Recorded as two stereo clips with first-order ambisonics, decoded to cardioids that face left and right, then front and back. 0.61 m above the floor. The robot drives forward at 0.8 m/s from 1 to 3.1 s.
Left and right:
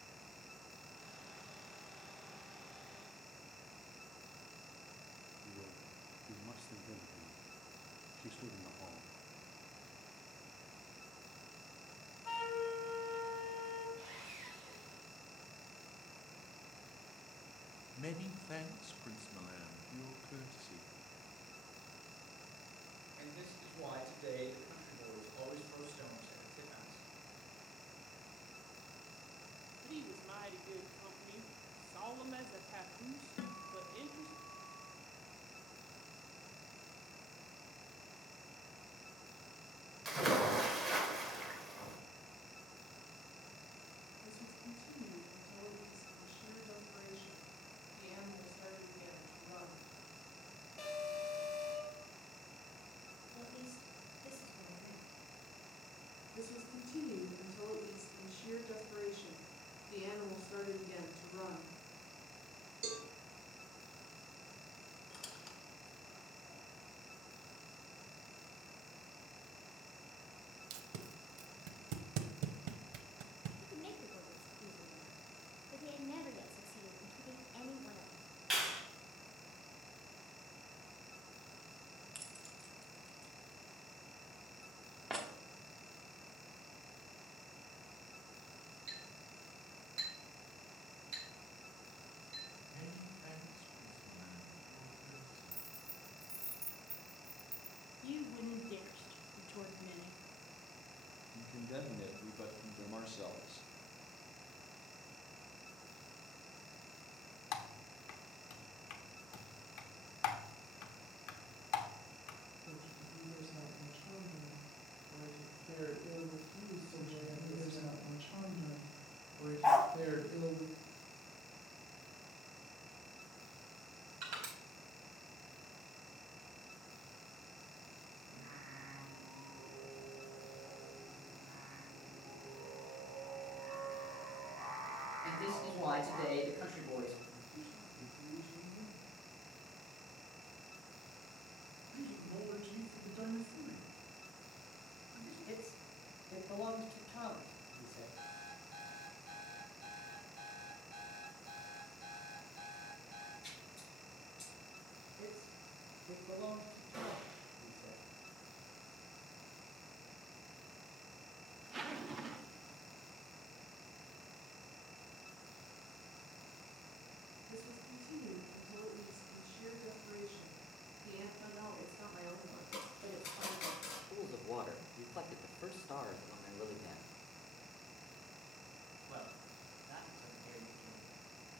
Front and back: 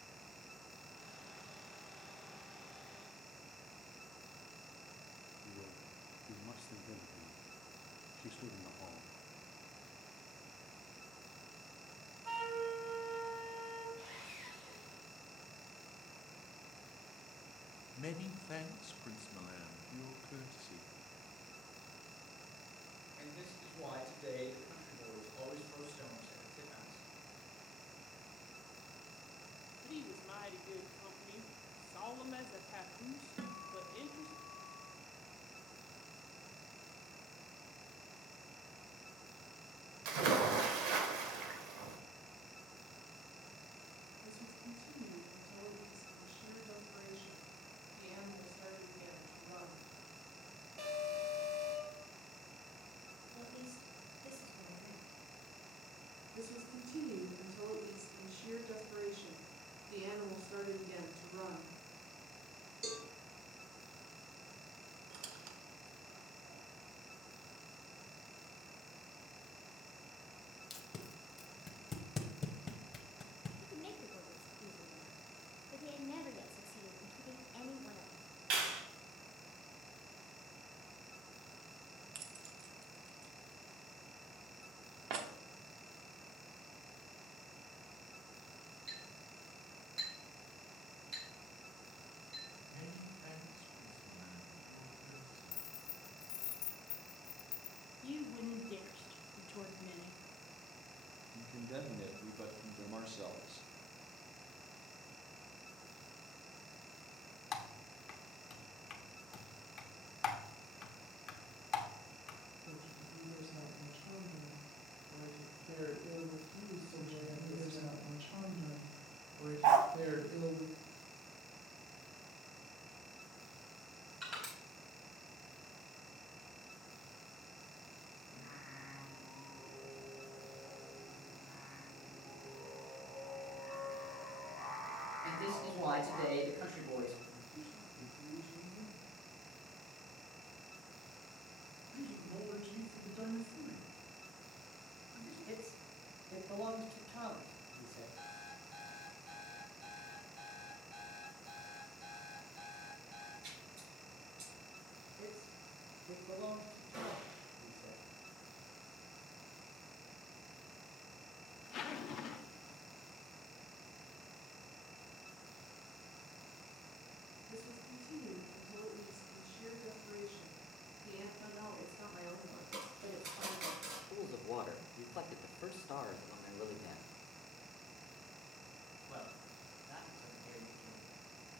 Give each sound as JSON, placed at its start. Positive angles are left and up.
{"t": 5.4, "sound": "a man speaking", "azimuth_deg": 10, "distance_m": 0.5}
{"t": 12.2, "sound": "a flute", "azimuth_deg": 140, "distance_m": 1.9}
{"t": 14.0, "sound": "sawing", "azimuth_deg": -125, "distance_m": 4.5}
{"t": 17.9, "sound": "a man speaking", "azimuth_deg": 35, "distance_m": 0.6}
{"t": 23.2, "sound": "a man speaking", "azimuth_deg": -100, "distance_m": 3.0}
{"t": 29.8, "sound": "a woman speaking", "azimuth_deg": -45, "distance_m": 0.8}
{"t": 33.4, "sound": "a guitar", "azimuth_deg": 120, "distance_m": 1.2}
{"t": 40.0, "sound": "a splash", "azimuth_deg": -165, "distance_m": 1.2}
{"t": 44.2, "sound": "a woman speaking", "azimuth_deg": 130, "distance_m": 3.5}
{"t": 50.8, "sound": "an alarm", "azimuth_deg": 145, "distance_m": 2.5}
{"t": 53.3, "sound": "a woman speaking", "azimuth_deg": 155, "distance_m": 4.5}
{"t": 56.3, "sound": "a woman speaking", "azimuth_deg": 160, "distance_m": 5.5}
{"t": 62.8, "sound": "a cowbell", "azimuth_deg": -120, "distance_m": 2.5}
{"t": 65.1, "sound": "a squeak", "azimuth_deg": 160, "distance_m": 0.8}
{"t": 70.7, "sound": "tape being pulled", "azimuth_deg": -75, "distance_m": 0.9}
{"t": 73.6, "sound": "a woman speaking", "azimuth_deg": 50, "distance_m": 1.0}
{"t": 78.5, "sound": "a clap", "azimuth_deg": -170, "distance_m": 2.5}
{"t": 82.2, "sound": "keys jangling", "azimuth_deg": -175, "distance_m": 0.9}
{"t": 88.9, "sound": "a clink", "azimuth_deg": -115, "distance_m": 4.5}
{"t": 92.7, "sound": "a man speaking", "azimuth_deg": 145, "distance_m": 4.5}
{"t": 95.5, "sound": "keys jangling", "azimuth_deg": 0, "distance_m": 0.9}
{"t": 98.0, "sound": "a woman speaking", "azimuth_deg": 65, "distance_m": 1.1}
{"t": 101.3, "sound": "a man speaking", "azimuth_deg": 135, "distance_m": 0.9}
{"t": 107.5, "sound": "typing on a keyboard", "azimuth_deg": 65, "distance_m": 1.0}
{"t": 112.7, "sound": "a woman speaking", "azimuth_deg": -160, "distance_m": 4.0}
{"t": 116.9, "sound": "a woman speaking", "azimuth_deg": -170, "distance_m": 3.0}
{"t": 119.6, "sound": "a dog barking", "azimuth_deg": 170, "distance_m": 1.0}
{"t": 124.2, "sound": "crushing", "azimuth_deg": -110, "distance_m": 4.5}
{"t": 128.3, "sound": "singing", "azimuth_deg": -95, "distance_m": 3.0}
{"t": 135.2, "sound": "a man speaking", "azimuth_deg": 165, "distance_m": 4.5}
{"t": 137.3, "sound": "a man speaking", "azimuth_deg": -110, "distance_m": 4.0}
{"t": 141.9, "sound": "a man speaking", "azimuth_deg": -110, "distance_m": 3.5}
{"t": 145.5, "sound": "a man speaking", "azimuth_deg": 130, "distance_m": 3.0}
{"t": 148.2, "sound": "an alarm clock", "azimuth_deg": -135, "distance_m": 4.5}
{"t": 153.4, "sound": "a splash", "azimuth_deg": 175, "distance_m": 4.0}
{"t": 155.2, "sound": "a man speaking", "azimuth_deg": -140, "distance_m": 5.0}
{"t": 156.9, "sound": "a gunshot", "azimuth_deg": -155, "distance_m": 5.0}
{"t": 161.7, "sound": "a zipper", "azimuth_deg": -35, "distance_m": 0.7}
{"t": 167.5, "sound": "a woman speaking", "azimuth_deg": -105, "distance_m": 4.5}
{"t": 171.4, "sound": "a woman speaking", "azimuth_deg": -150, "distance_m": 4.0}
{"t": 172.7, "sound": "a dropped coin", "azimuth_deg": 130, "distance_m": 3.5}
{"t": 174.1, "sound": "a man speaking", "azimuth_deg": 35, "distance_m": 1.2}
{"t": 179.1, "sound": "a man speaking", "azimuth_deg": -105, "distance_m": 3.5}